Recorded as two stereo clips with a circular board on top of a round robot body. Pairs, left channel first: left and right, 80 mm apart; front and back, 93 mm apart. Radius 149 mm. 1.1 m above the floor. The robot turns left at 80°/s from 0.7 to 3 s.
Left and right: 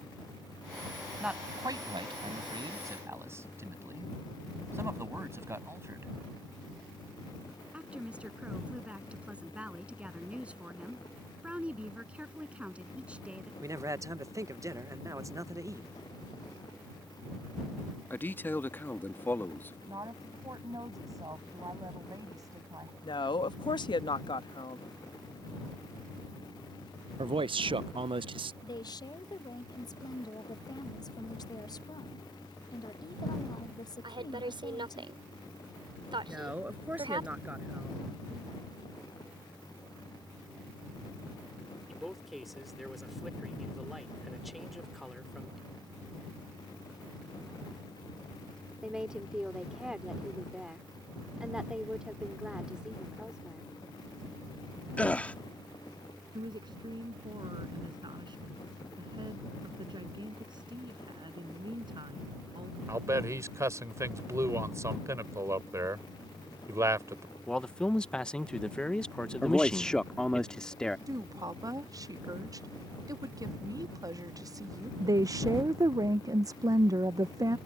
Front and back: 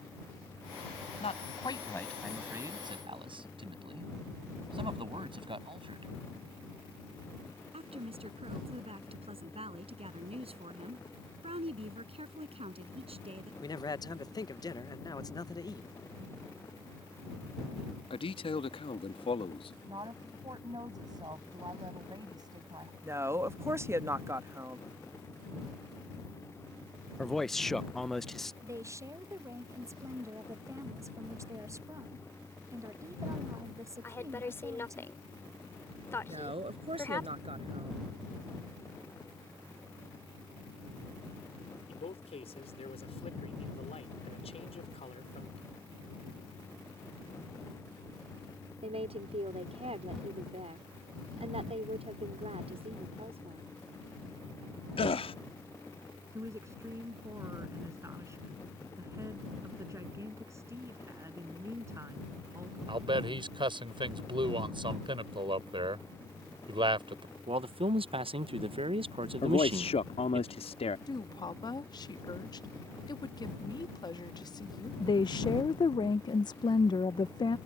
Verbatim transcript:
Not quite right, I'm afraid, said Alice timidly. Some of the words have got altered. After Mister Crow flew back to Pleasant Valley to gather news for him, Brownie Beaver carefully counted each day that... We never had time to think of dinner, and now it's nothing to eat. A detailed account then follows. Not if the fort knows itself, do I let a lady stick my... No, of course he had not got home. Her voice shook, almost his... They share the rank and splendor of the families from which they are sprung, and are even alive the supreme... I had better say nothing. Thought he... No, of course Perhaps... he had not got home. In both cases, there was a flickering in the light and a change of color from... They made him feel they cared that he was there, and that they would have been glad to see him elsewhere. To his extreme horror and astonishment, the head of the gigantic steed had, in the meantime, I'll bet he's cussing things blue on some pinnacle up there. He laughed at them. While the film was passing through the various parts of Her the machine... Her voice shook, almost hysterical. Do, Papa, she urged. It would give me pleasure to see you. They share the rank and splendor of the fam...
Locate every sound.
1.2 s a man speaking: 5° right; by 6.1 s 150° right
7.7 s a woman speaking: 165° right
13.6 s a man speaking: 45° right
18.1 s a man speaking: 25° left
19.9 s a woman speaking: 135° right
23.0 s a woman speaking: 115° left
27.2 s a man speaking: 85° right
28.6 s a woman speaking: 125° left
34.0 s a woman speaking: 65° right
36.3 s a woman speaking: 160° right
41.9 s a man speaking: straight ahead
48.8 s a woman speaking: 170° right
55.0 s a gasp: 15° left
56.3 s a woman speaking: 120° right
62.9 s a man speaking: 145° right
67.5 s a man speaking: 170° left
69.4 s a man speaking: 10° left
71.1 s a woman speaking: 45° right
75.0 s a woman speaking: 40° right